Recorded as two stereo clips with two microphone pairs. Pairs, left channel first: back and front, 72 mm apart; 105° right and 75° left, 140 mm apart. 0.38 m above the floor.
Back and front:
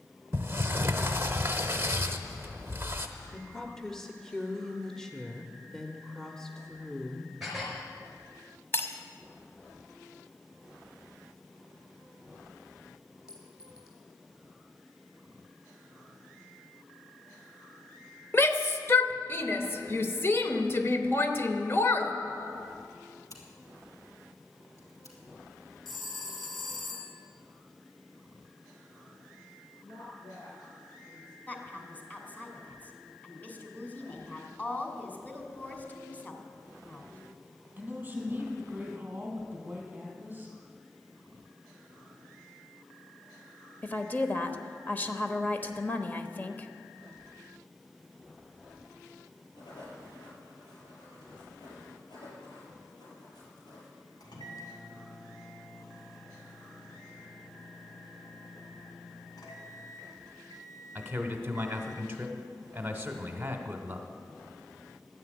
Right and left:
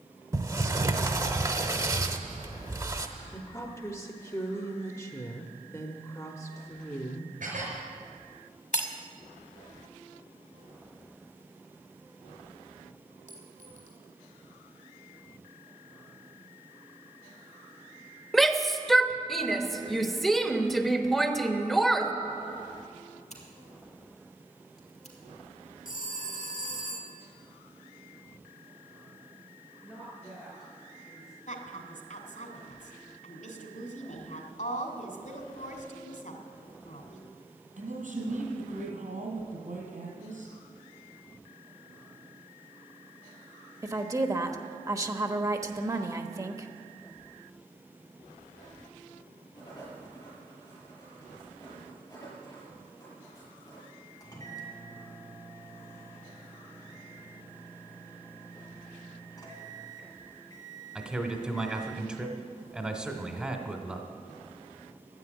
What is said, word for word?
I propped her securely in the chair, then crossed the room. Mister Penis, you seem to be pointing north. All his little toys to himself. And don't you need the great hall with the white atlas? If I do that, I shall have a right to the money, I think. I carried it through my African trip, and I certainly had good luck.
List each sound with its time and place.
0.3 s a sliding door: 25° left, 0.9 m
3.3 s a woman speaking: 110° right, 0.9 m
7.4 s dishes clattering: 90° left, 4.5 m
8.7 s breaking glass: 125° right, 1.2 m
13.3 s a clink: 80° left, 3 m
18.3 s a shout: 165° left, 1.1 m
23.3 s scissors: 140° right, 3 m
25.9 s a phone ringing: 95° right, 3 m
29.8 s a woman speaking: 160° left, 6.5 m
31.5 s a woman speaking: 110° right, 2.5 m
37.8 s a man speaking: 65° left, 3.5 m
43.8 s a woman speaking: 130° left, 1.0 m
49.5 s writing: 175° right, 7 m
54.2 s a microwave: 165° right, 3 m
61.0 s a man speaking: straight ahead, 1.1 m